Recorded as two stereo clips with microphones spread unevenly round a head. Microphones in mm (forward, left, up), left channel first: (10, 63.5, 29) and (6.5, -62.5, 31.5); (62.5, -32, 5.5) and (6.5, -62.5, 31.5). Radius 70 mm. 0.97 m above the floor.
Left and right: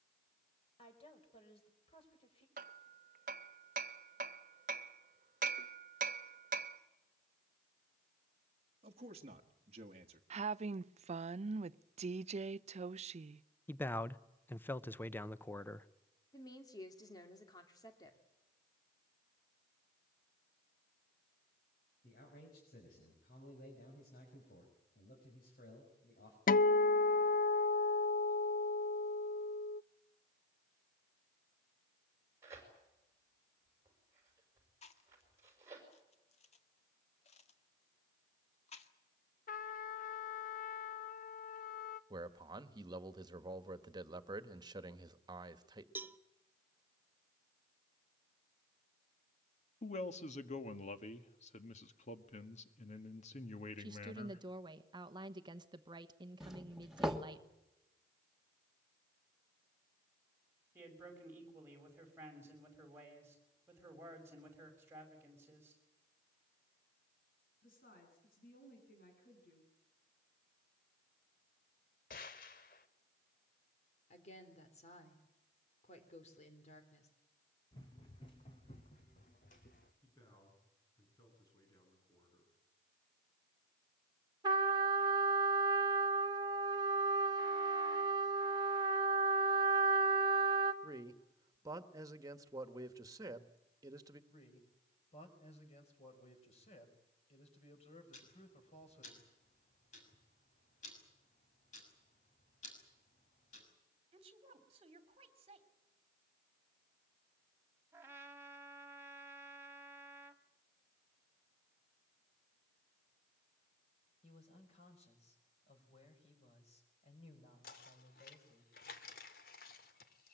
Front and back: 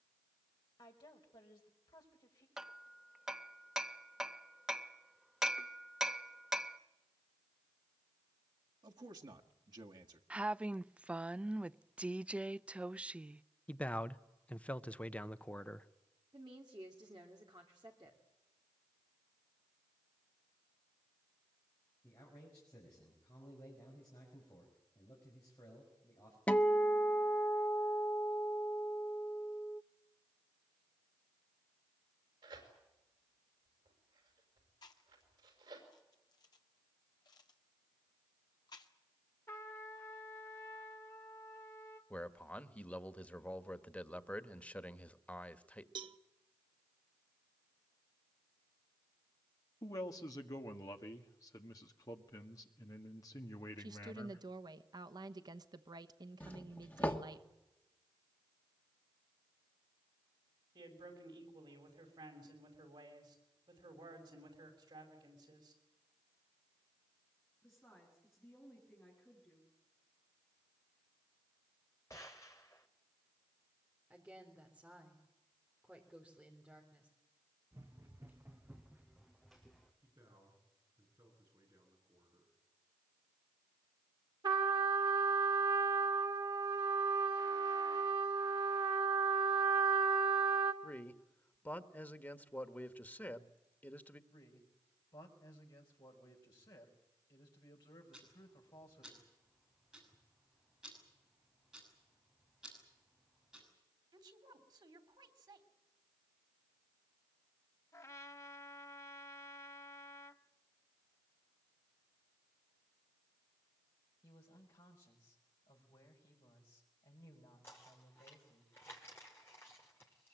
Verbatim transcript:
I don't, but it is the prospect of cheating. Of course not, Joe answered. Having fun with D J Toshi. He bowed and felt his way down the corridor. The means used is known as a contraceptive. The outraged citizen calmly laid down his knife and fork and looked at his frill the off. Whereupon he leveled his revolver at the dead leopard and shutting his eyes tight. Who else is a-goin', lovey? Said Missus Clubpins in an insinuating manner. She stood in the doorway, outlined against the bright incoming midday light. She had broken equally with her friends and with her ways, with her words and with her extravagances. Besides, it's the only thing I could do. Again that sigh, quite ghostly in the darkness. He bowed and felt his way down the corridor. Three, but as against what we have just said, it is to be three, but as against what we have just said, it is to be observed that the truth or falsehood of And she won't, so you're quite safe. He was unconscious of where he was and knew not to turn evasively.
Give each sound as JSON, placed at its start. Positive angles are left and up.
{"t": 0.8, "sound": "a woman speaking", "azimuth_deg": 40, "distance_m": 4.0}
{"t": 2.6, "sound": "hammering", "azimuth_deg": -90, "distance_m": 0.9}
{"t": 8.8, "sound": "a man speaking", "azimuth_deg": -135, "distance_m": 1.5}
{"t": 10.3, "sound": "a woman speaking", "azimuth_deg": -65, "distance_m": 0.5}
{"t": 13.7, "sound": "a man speaking", "azimuth_deg": 25, "distance_m": 0.8}
{"t": 16.3, "sound": "a woman speaking", "azimuth_deg": 150, "distance_m": 2.5}
{"t": 22.0, "sound": "a man speaking", "azimuth_deg": 85, "distance_m": 5.5}
{"t": 26.5, "sound": "a guitar", "azimuth_deg": 95, "distance_m": 0.5}
{"t": 32.4, "sound": "tearing paper", "azimuth_deg": -160, "distance_m": 6.0}
{"t": 34.8, "sound": "chewing", "azimuth_deg": 50, "distance_m": 1.6}
{"t": 39.5, "sound": "a trumpet", "azimuth_deg": 80, "distance_m": 0.9}
{"t": 42.1, "sound": "a man speaking", "azimuth_deg": -35, "distance_m": 1.4}
{"t": 46.0, "sound": "a cowbell", "azimuth_deg": -165, "distance_m": 0.9}
{"t": 49.8, "sound": "a man speaking", "azimuth_deg": 60, "distance_m": 1.7}
{"t": 53.8, "sound": "a woman speaking", "azimuth_deg": -135, "distance_m": 1.1}
{"t": 56.4, "sound": "a doorbell", "azimuth_deg": -5, "distance_m": 1.7}
{"t": 60.8, "sound": "a man speaking", "azimuth_deg": -165, "distance_m": 6.0}
{"t": 67.6, "sound": "a woman speaking", "azimuth_deg": 100, "distance_m": 8.5}
{"t": 72.1, "sound": "a gunshot", "azimuth_deg": 110, "distance_m": 1.1}
{"t": 74.1, "sound": "a woman speaking", "azimuth_deg": 125, "distance_m": 3.5}
{"t": 77.7, "sound": "running footsteps", "azimuth_deg": 150, "distance_m": 4.5}
{"t": 80.0, "sound": "a man speaking", "azimuth_deg": 150, "distance_m": 8.5}
{"t": 84.4, "sound": "a trumpet", "azimuth_deg": -150, "distance_m": 2.5}
{"t": 90.8, "sound": "a man speaking", "azimuth_deg": -30, "distance_m": 1.4}
{"t": 94.3, "sound": "a man speaking", "azimuth_deg": 50, "distance_m": 5.0}
{"t": 98.1, "sound": "ticking", "azimuth_deg": 120, "distance_m": 6.5}
{"t": 104.1, "sound": "a woman speaking", "azimuth_deg": -140, "distance_m": 3.0}
{"t": 107.9, "sound": "a trumpet", "azimuth_deg": -25, "distance_m": 1.0}
{"t": 114.2, "sound": "a man speaking", "azimuth_deg": 50, "distance_m": 6.5}
{"t": 117.6, "sound": "knocking", "azimuth_deg": 100, "distance_m": 1.9}